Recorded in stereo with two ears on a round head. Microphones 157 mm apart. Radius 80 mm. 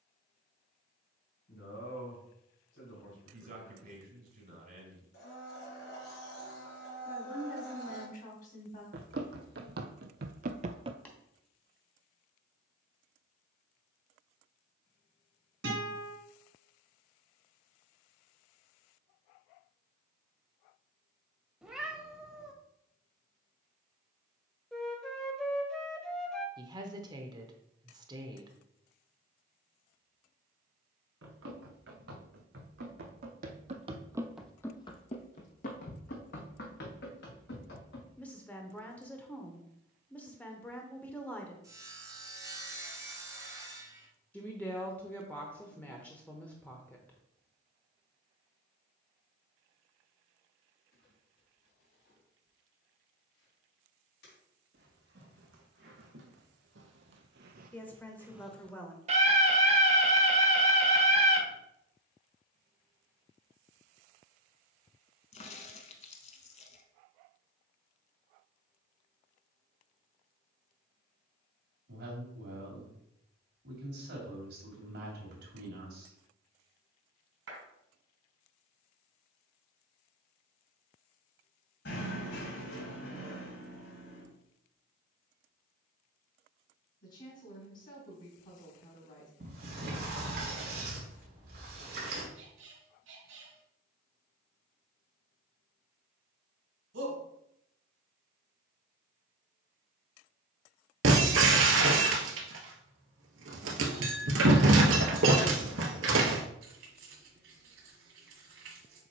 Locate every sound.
1.5 s a man speaking: 70° left (ahead or behind), 2.5 m; by 3.9 s 75° left (ahead or behind), 3.5 m
3.3 s a man speaking: 50° right (ahead or behind), 2 m
5.1 s a blender: 70° left (ahead or behind), 2 m
7.0 s a woman speaking: 45° left (ahead or behind), 2 m
8.9 s running footsteps: 55° right (ahead or behind), 1.1 m; by 10.9 s 25° right (ahead or behind), 0.5 m
11.1 s tapping: 10° left (ahead or behind), 1.1 m
15.6 s a guitar: 70° right (ahead or behind), 3 m
21.6 s a cat meowing: 5° right (ahead or behind), 0.7 m
24.7 s a flute: 5° left (ahead or behind), 0.7 m
26.6 s a woman speaking: 25° right (ahead or behind), 0.8 m
31.2 s running footsteps: 80° right, 2.5 m; by 38.1 s 70° left (ahead or behind), 3 m
38.2 s a woman speaking: 10° left (ahead or behind), 0.9 m
41.6 s sawing: 15° right (ahead or behind), 1.2 m
44.3 s a woman speaking: 10° left (ahead or behind), 0.8 m
50.9 s crumpling: 65° left (ahead or behind), 3.5 m
54.7 s footsteps: 60° right (ahead or behind), 2.5 m; by 58.7 s 10° left (ahead or behind), 0.8 m
57.7 s a woman speaking: 10° left (ahead or behind), 1.0 m
59.1 s a scream: 40° right (ahead or behind), 1.7 m
65.3 s a crack: 40° left (ahead or behind), 0.9 m
71.9 s a woman speaking: 60° right (ahead or behind), 3 m
77.5 s a clap: 75° right (ahead or behind), 3 m
81.8 s knocking: 70° left (ahead or behind), 2 m
87.0 s a woman speaking: 50° left (ahead or behind), 2.5 m
89.4 s a sliding door: 55° right (ahead or behind), 2.5 m
92.3 s a squeak: 80° right, 3 m
96.9 s a shout: 75° right (ahead or behind), 2.5 m
101.0 s breaking glass: 75° right (ahead or behind), 1.3 m
106.6 s keys jangling: 75° right (ahead or behind), 1.9 m